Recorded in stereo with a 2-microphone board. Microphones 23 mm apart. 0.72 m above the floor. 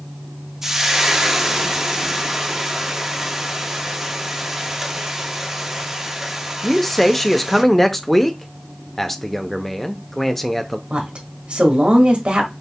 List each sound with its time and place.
0.6 s frying: 20° right (ahead or behind), 0.9 m
6.6 s a man speaking: 10° left (ahead or behind), 0.5 m
10.9 s a woman speaking: 60° right (ahead or behind), 1.4 m